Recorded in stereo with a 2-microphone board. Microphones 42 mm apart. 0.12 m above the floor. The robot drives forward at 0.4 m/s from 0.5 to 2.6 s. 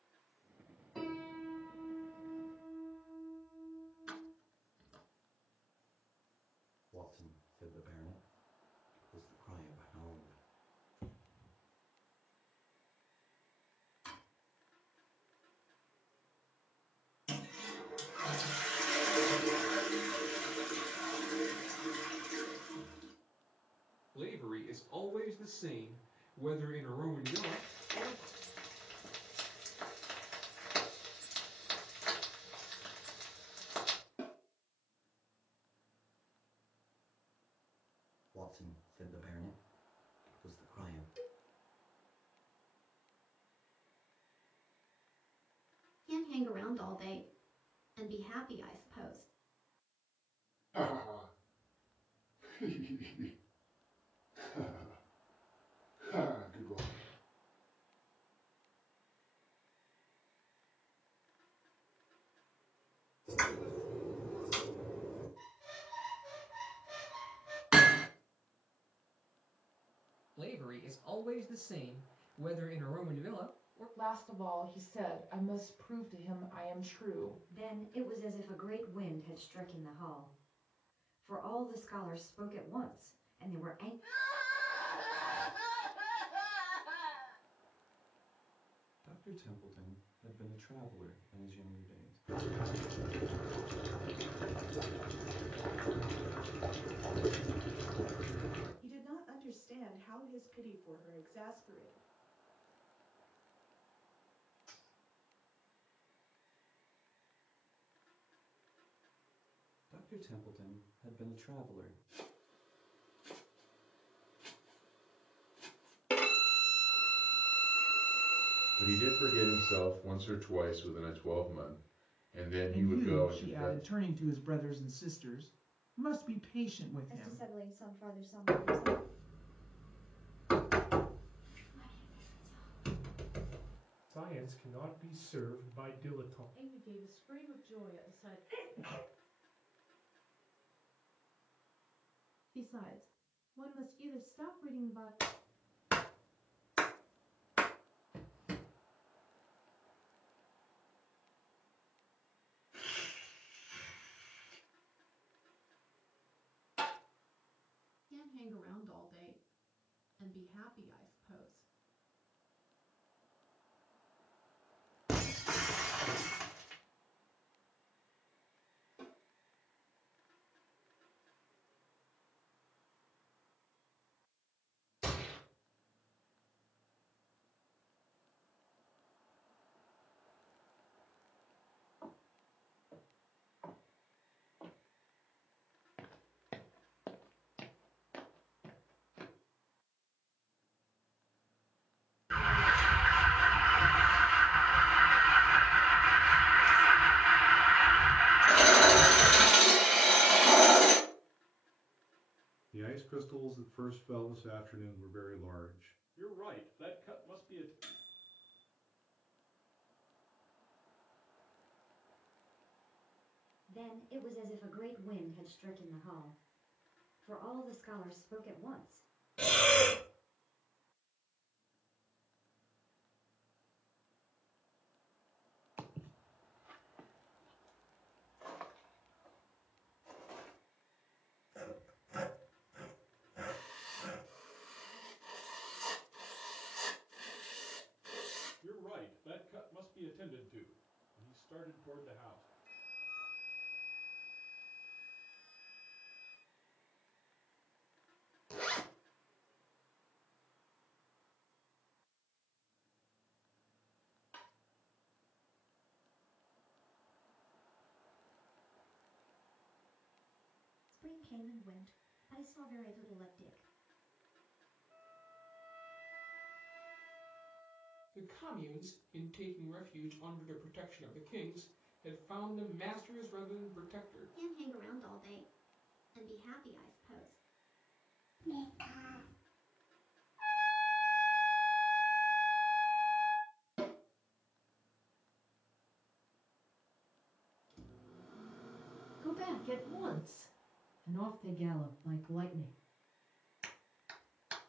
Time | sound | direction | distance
0.9 | a piano | 5° left (ahead or behind) | 1.6 m
4.1 | keys jangling | 25° right (ahead or behind) | 1.1 m
6.9 | a man speaking | 10° right (ahead or behind) | 1.9 m
11.0 | an explosion | 50° left (ahead or behind) | 0.6 m
14.1 | dishes clattering | 25° left (ahead or behind) | 0.8 m
17.3 | a toilet flushing | 5° left (ahead or behind) | 1.2 m
24.1 | a man speaking | 10° left (ahead or behind) | 1.4 m
27.2 | frying | centre (ahead or behind) | 1.8 m
34.2 | a snare drum | 55° left (ahead or behind) | 1.1 m
38.3 | a man speaking | 5° right (ahead or behind) | 1.7 m
41.2 | a cowbell | 20° right (ahead or behind) | 0.6 m
46.1 | a woman speaking | 20° left (ahead or behind) | 1.3 m
50.7 | laughter | 45° left (ahead or behind) | 2.5 m
56.8 | a gunshot | 30° right (ahead or behind) | 1.5 m
63.3 | a pop | 35° left (ahead or behind) | 2 m
65.4 | a squeak | 10° left (ahead or behind) | 0.8 m
67.7 | hammering | 20° right (ahead or behind) | 0.9 m
70.4 | a man speaking | 20° right (ahead or behind) | 1.3 m
74.0 | a woman speaking | 15° left (ahead or behind) | 2 m
77.5 | a woman speaking | 20° left (ahead or behind) | 1.4 m
84.0 | crying | 35° left (ahead or behind) | 1.3 m
89.0 | a man speaking | 20° left (ahead or behind) | 1.4 m
92.3 | boiling | 35° left (ahead or behind) | 1.5 m
98.8 | a woman speaking | 5° right (ahead or behind) | 2 m
104.7 | a dropped coin | 15° left (ahead or behind) | 2.5 m
109.9 | a man speaking | 5° right (ahead or behind) | 2 m
112.1 | chopping | 25° left (ahead or behind) | 2 m
116.1 | a violin | 40° left (ahead or behind) | 0.6 m
118.8 | a man speaking | 20° right (ahead or behind) | 1.8 m
122.7 | a woman speaking | 5° right (ahead or behind) | 1.1 m
127.1 | a woman speaking | centre (ahead or behind) | 1.9 m
128.5 | knocking | 20° left (ahead or behind) | 0.9 m
134.1 | a man speaking | 10° right (ahead or behind) | 2 m
136.6 | a woman speaking | 5° right (ahead or behind) | 1.4 m
138.5 | a sneeze | 10° right (ahead or behind) | 1.2 m
142.6 | a woman speaking | 20° right (ahead or behind) | 1.4 m
145.2 | a clap | 45° left (ahead or behind) | 1.2 m
148.1 | a drawer | 25° right (ahead or behind) | 1.0 m
152.7 | laughter | 20° left (ahead or behind) | 1.1 m
156.8 | tapping | 20° left (ahead or behind) | 2 m
158.1 | a woman speaking | 15° left (ahead or behind) | 1.6 m
165.1 | breaking glass | 10° right (ahead or behind) | 0.6 m
169.0 | a snare drum | 10° left (ahead or behind) | 2.5 m
175.0 | a gunshot | 5° left (ahead or behind) | 2.5 m
182.0 | footsteps | 60° left (ahead or behind) | 1.3 m
186.0 | footsteps | 35° left (ahead or behind) | 0.7 m
192.3 | an alarm | centre (ahead or behind) | 1.2 m
198.5 | hammering | 10° left (ahead or behind) | 3 m
202.7 | a man speaking | 10° left (ahead or behind) | 1.3 m
206.2 | a man speaking | 50° left (ahead or behind) | 2.5 m
207.8 | a microwave | 15° left (ahead or behind) | 2.5 m
213.7 | a woman speaking | 15° left (ahead or behind) | 1.9 m
219.4 | breathing | 30° left (ahead or behind) | 0.5 m
225.8 | footsteps | 75° right (ahead or behind) | 0.5 m
231.6 | sawing | 5° right (ahead or behind) | 1.6 m
233.5 | writing | 15° left (ahead or behind) | 0.6 m
238.6 | a man speaking | 5° left (ahead or behind) | 2.5 m
242.7 | a flute | 35° left (ahead or behind) | 0.7 m
248.5 | a zipper | 35° left (ahead or behind) | 0.5 m
254.3 | tapping | 60° left (ahead or behind) | 0.9 m
260.9 | a woman speaking | 35° left (ahead or behind) | 1.5 m
264.9 | a flute | 20° right (ahead or behind) | 1.8 m
268.1 | a man speaking | 10° left (ahead or behind) | 3 m
274.4 | a woman speaking | 20° left (ahead or behind) | 1.3 m
278.4 | a child speaking | 30° left (ahead or behind) | 2 m
280.4 | a trumpet | 25° left (ahead or behind) | 2.5 m
283.8 | a snare drum | 20° right (ahead or behind) | 2 m
287.7 | a microwave | 15° left (ahead or behind) | 1.2 m
289.2 | a woman speaking | 30° left (ahead or behind) | 2.5 m
293.6 | a clap | 25° right (ahead or behind) | 1.9 m